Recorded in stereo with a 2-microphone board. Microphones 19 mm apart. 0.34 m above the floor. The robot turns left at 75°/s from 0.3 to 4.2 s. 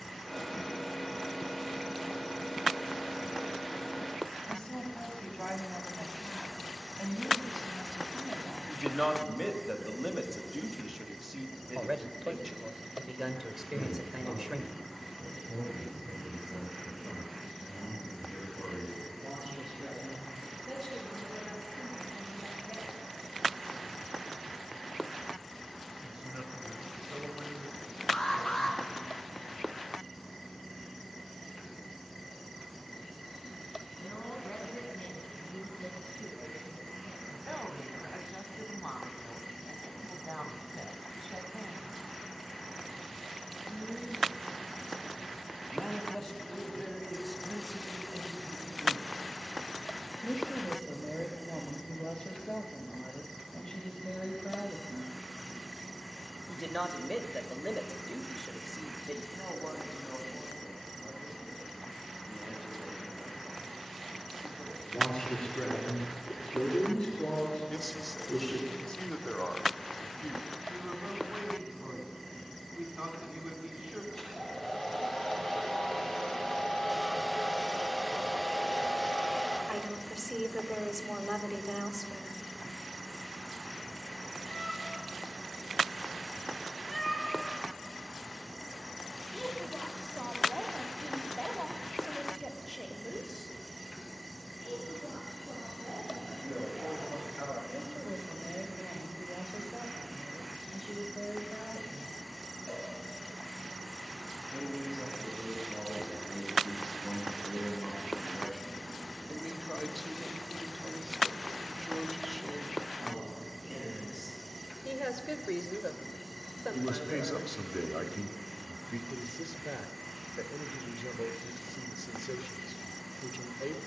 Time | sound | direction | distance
4.5 | a woman speaking | 60° left (ahead or behind) | 2.5 m
8.7 | a man speaking | 5° right (ahead or behind) | 1.3 m
11.8 | a man speaking | 20° right (ahead or behind) | 1.2 m
13.7 | a man speaking | 45° right (ahead or behind) | 8 m
19.2 | a man speaking | 10° left (ahead or behind) | 7 m
20.7 | a woman speaking | 10° left (ahead or behind) | 6.5 m
26.0 | a man speaking | 35° right (ahead or behind) | 2 m
28.1 | an alarm | 65° left (ahead or behind) | 2.5 m
34.0 | a woman speaking | 50° left (ahead or behind) | 3.5 m
37.3 | a woman speaking | 15° left (ahead or behind) | 1.2 m
43.7 | a man speaking | 35° left (ahead or behind) | 2.5 m
50.2 | a woman speaking | 45° left (ahead or behind) | 1.2 m
56.5 | a man speaking | 10° left (ahead or behind) | 1.0 m
59.3 | a man speaking | 10° right (ahead or behind) | 2 m
64.8 | a man speaking | 70° left (ahead or behind) | 4 m
67.7 | a man speaking | 45° left (ahead or behind) | 1.1 m
70.7 | a man speaking | 30° right (ahead or behind) | 3 m
74.1 | a hair dryer | 40° left (ahead or behind) | 8 m
79.7 | a woman speaking | 35° right (ahead or behind) | 1.1 m
84.5 | a cat meowing | 35° left (ahead or behind) | 8 m
89.3 | a woman speaking | 35° left (ahead or behind) | 1.5 m
94.6 | a woman speaking | centre (ahead or behind) | 6.5 m
96.3 | a man speaking | 5° right (ahead or behind) | 5 m
97.7 | a woman speaking | 40° left (ahead or behind) | 1.9 m
102.7 | a cowbell | 50° right (ahead or behind) | 6 m
104.5 | a man speaking | 50° left (ahead or behind) | 3 m
109.3 | a woman speaking | 10° left (ahead or behind) | 1.1 m
113.0 | a man speaking | 15° left (ahead or behind) | 7 m
114.8 | a woman speaking | 25° right (ahead or behind) | 0.9 m
116.7 | a man speaking | 35° left (ahead or behind) | 1.3 m
119.1 | a man speaking | 15° left (ahead or behind) | 0.8 m